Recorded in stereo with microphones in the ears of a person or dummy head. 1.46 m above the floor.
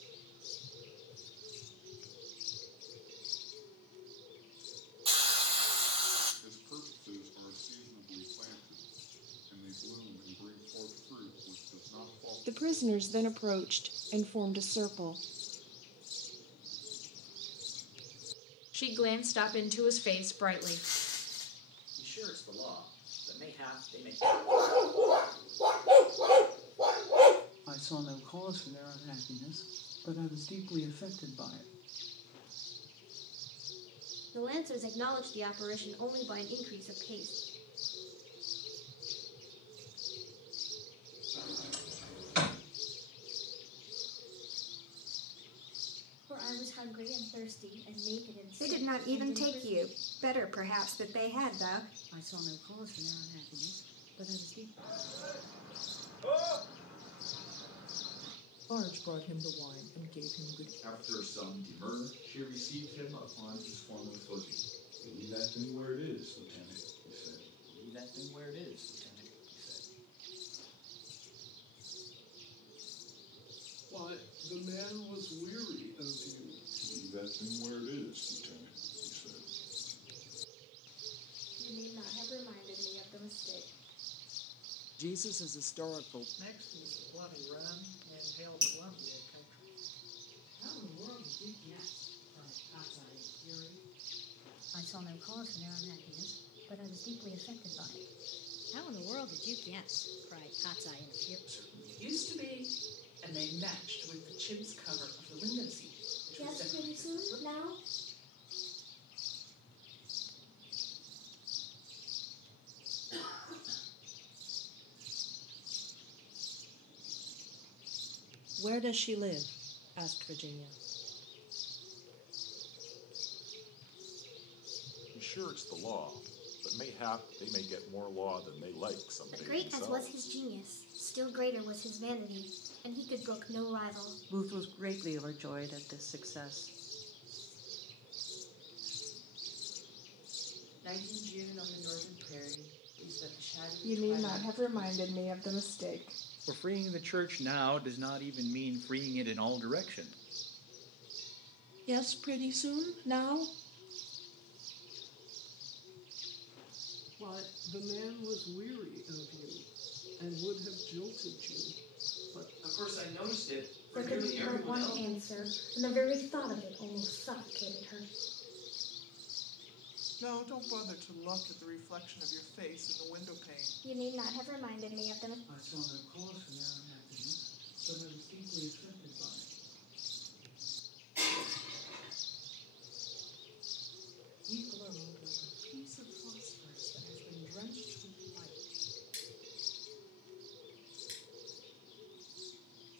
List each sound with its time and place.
5.0 s a hiss: 30° right (ahead or behind), 0.7 m
6.4 s a man speaking: 70° right (ahead or behind), 1.7 m
12.5 s a woman speaking: 40° right (ahead or behind), 0.6 m
18.7 s a woman speaking: 75° left (ahead or behind), 1.0 m
20.6 s an explosion: 20° left (ahead or behind), 1.0 m
22.0 s a man speaking: 60° right (ahead or behind), 5 m
24.2 s a dog barking: 25° right (ahead or behind), 1.8 m
27.7 s a woman speaking: 5° left (ahead or behind), 1.2 m
34.3 s a woman speaking: 65° right (ahead or behind), 1.4 m
41.3 s a sliding door: 60° right (ahead or behind), 5.5 m
46.3 s a woman speaking: 35° right (ahead or behind), 2.0 m
48.6 s a woman speaking: 70° right (ahead or behind), 1.0 m
52.1 s a woman speaking: 50° right (ahead or behind), 0.9 m
54.8 s a shout: 20° right (ahead or behind), 5.5 m
58.7 s a woman speaking: 40° left (ahead or behind), 1.4 m
60.8 s a man speaking: 15° right (ahead or behind), 6 m
65.0 s a man speaking: 30° right (ahead or behind), 5 m
67.7 s a man speaking: centre (ahead or behind), 3 m
73.9 s a woman speaking: 25° right (ahead or behind), 4 m
76.8 s a man speaking: 30° right (ahead or behind), 3.5 m
81.6 s a woman speaking: 5° right (ahead or behind), 2.5 m
85.0 s a woman speaking: 15° left (ahead or behind), 0.6 m
86.4 s a man speaking: 90° right, 3 m
88.6 s dripping: 20° right (ahead or behind), 3 m
90.6 s a woman speaking: 15° right (ahead or behind), 6.5 m
94.7 s a woman speaking: 5° left (ahead or behind), 1.6 m
98.7 s a woman speaking: 45° left (ahead or behind), 0.9 m
101.5 s a woman speaking: 20° right (ahead or behind), 5 m
106.4 s a woman speaking: 45° right (ahead or behind), 4 m
113.1 s a cough: 40° right (ahead or behind), 8.5 m
118.6 s a woman speaking: 35° right (ahead or behind), 0.7 m
125.1 s a man speaking: 25° left (ahead or behind), 0.8 m
129.3 s a woman speaking: 80° right, 1.2 m
134.3 s a woman speaking: 15° right (ahead or behind), 0.8 m
140.8 s a woman speaking: 55° right (ahead or behind), 6.5 m
143.8 s a woman speaking: 15° right (ahead or behind), 0.9 m
146.5 s a man speaking: 55° right (ahead or behind), 0.6 m
151.9 s a woman speaking: 50° right (ahead or behind), 0.8 m
157.2 s a woman speaking: 30° right (ahead or behind), 2.5 m
162.6 s a man speaking: 35° right (ahead or behind), 7 m
163.9 s a woman speaking: 15° left (ahead or behind), 2 m
170.2 s a woman speaking: 70° left (ahead or behind), 1.4 m
173.8 s a woman speaking: 25° right (ahead or behind), 1.5 m
175.5 s a woman speaking: 55° right (ahead or behind), 6 m
181.2 s breaking glass: 15° right (ahead or behind), 6 m
184.5 s a woman speaking: 40° right (ahead or behind), 2 m
189.1 s scissors: 15° right (ahead or behind), 6 m